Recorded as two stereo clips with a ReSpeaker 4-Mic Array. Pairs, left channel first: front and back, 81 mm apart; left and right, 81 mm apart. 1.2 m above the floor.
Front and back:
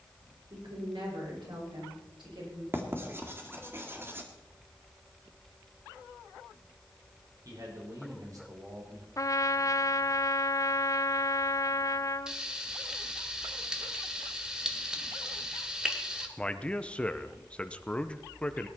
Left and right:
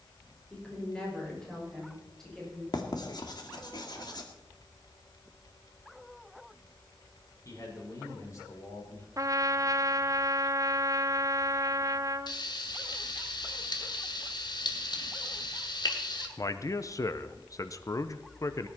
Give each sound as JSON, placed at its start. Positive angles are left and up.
{"t": 0.5, "sound": "a woman speaking", "azimuth_deg": 165, "distance_m": 5.0}
{"t": 2.7, "sound": "writing", "azimuth_deg": 120, "distance_m": 1.8}
{"t": 7.5, "sound": "a man speaking", "azimuth_deg": 135, "distance_m": 5.5}
{"t": 9.2, "sound": "a trumpet", "azimuth_deg": -45, "distance_m": 0.5}
{"t": 12.3, "sound": "frying", "azimuth_deg": 100, "distance_m": 1.6}
{"t": 16.4, "sound": "a man speaking", "azimuth_deg": 75, "distance_m": 0.8}